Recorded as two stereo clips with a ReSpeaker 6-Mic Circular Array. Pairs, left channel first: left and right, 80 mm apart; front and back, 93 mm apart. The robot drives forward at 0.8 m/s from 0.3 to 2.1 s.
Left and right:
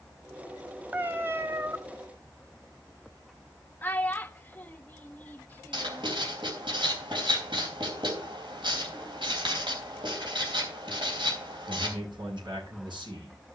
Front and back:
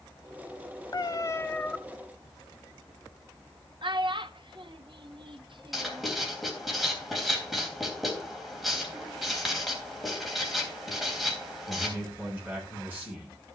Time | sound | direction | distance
0.9 | a cat meowing | 30° right | 1.1 m
3.8 | a child speaking | 155° left | 1.0 m
5.7 | writing | 90° right | 3.5 m
11.7 | a man speaking | 110° right | 9 m